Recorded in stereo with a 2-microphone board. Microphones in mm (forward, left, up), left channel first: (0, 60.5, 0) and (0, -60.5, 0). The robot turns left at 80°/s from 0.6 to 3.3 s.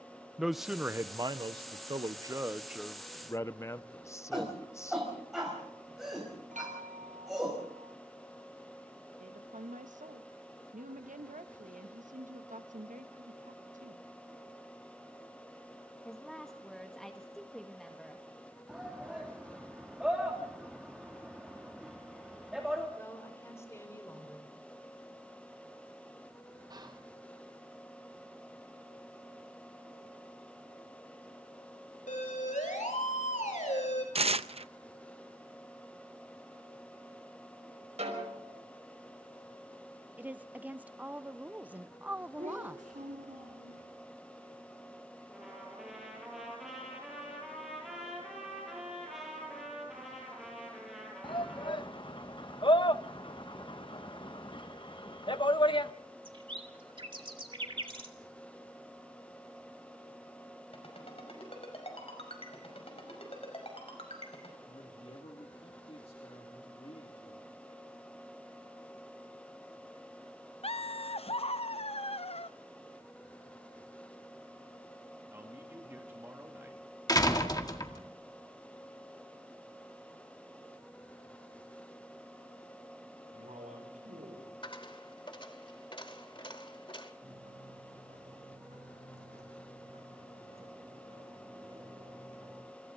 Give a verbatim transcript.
No sooner had Minos, the fellow judge of Rhadamanthus, said this. Gave upon my soul. Knew him again directly, and he seemed to have got some very pretty crack too. His last words I distinctly remember. Oh! Hey, Baru! Well, I can't stay any longer. It is against all the rules and all the laws. Oh! Hey, Paul, what again?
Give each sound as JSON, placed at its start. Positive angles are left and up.
{"t": 0.4, "sound": "a man speaking", "azimuth_deg": 0, "distance_m": 0.7}
{"t": 4.3, "sound": "a shout", "side_deg": -5, "distance_m": 5.5}
{"t": 6.5, "sound": "a bell", "side_deg": -75, "distance_m": 1.2}
{"t": 9.2, "sound": "a woman speaking", "side_deg": -85, "distance_m": 1.0}
{"t": 16.1, "sound": "a woman speaking", "side_deg": 5, "distance_m": 1.3}
{"t": 18.7, "sound": "a shout", "side_deg": -5, "distance_m": 2.5}
{"t": 23.0, "sound": "a woman speaking", "side_deg": 20, "distance_m": 4.5}
{"t": 26.7, "sound": "whispering", "side_deg": -30, "distance_m": 0.8}
{"t": 32.1, "sound": "a siren", "side_deg": 85, "distance_m": 6.5}
{"t": 34.1, "sound": "tearing paper", "side_deg": -50, "distance_m": 0.6}
{"t": 38.0, "sound": "a snare drum", "side_deg": -60, "distance_m": 5.5}
{"t": 40.2, "sound": "a woman speaking", "side_deg": -10, "distance_m": 0.6}
{"t": 42.4, "sound": "a child speaking", "side_deg": -85, "distance_m": 9.0}
{"t": 45.3, "sound": "a trumpet", "side_deg": -5, "distance_m": 6.5}
{"t": 51.2, "sound": "a shout", "side_deg": 40, "distance_m": 0.8}
{"t": 56.2, "sound": "a bird", "side_deg": -40, "distance_m": 2.0}
{"t": 60.7, "sound": "a ringtone", "side_deg": 50, "distance_m": 5.0}
{"t": 64.6, "sound": "a man speaking", "side_deg": 50, "distance_m": 2.0}
{"t": 70.6, "sound": "laughter", "side_deg": 50, "distance_m": 0.6}
{"t": 75.3, "sound": "a man speaking", "side_deg": -20, "distance_m": 2.5}
{"t": 77.1, "sound": "a door slam", "side_deg": 30, "distance_m": 1.9}
{"t": 83.3, "sound": "a man speaking", "side_deg": -70, "distance_m": 10.0}
{"t": 84.6, "sound": "a dropped coin", "side_deg": 40, "distance_m": 1.0}
{"t": 87.2, "sound": "footsteps", "side_deg": -75, "distance_m": 4.5}